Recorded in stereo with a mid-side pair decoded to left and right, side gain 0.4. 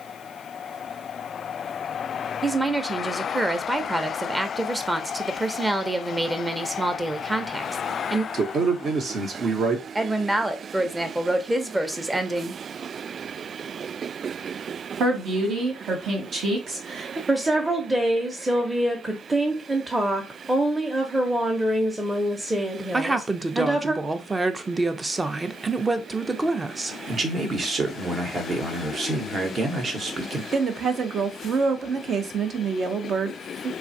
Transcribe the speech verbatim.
These minor changes occur as byproducts of active response to the personality of the mate in many small daily contacts. And so out of innocence, we write... Edwin Mallett, for example, wrote his verses ending... Her beauty, her pink cheeks. For several days, Sylvia could think and talk only of her wanderings among the sand hills. I happened to dodge a ball fired from the other side, and it went through the glass. And she may be certain when I have the honor of seeing her again, I shall speak. In... Then the peasant girl threw open the casement, and the yellow bird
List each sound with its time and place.
2.4 s a woman speaking: 20° right, 0.7 m
8.3 s a man speaking: 60° right, 0.9 m
9.9 s a woman speaking: 20° right, 0.7 m
15.0 s a woman speaking: 65° right, 1.3 m
17.3 s a woman speaking: 20° right, 0.8 m
22.9 s a woman speaking: 25° right, 0.5 m
27.1 s a man speaking: 50° right, 0.9 m
30.5 s a woman speaking: 55° right, 0.6 m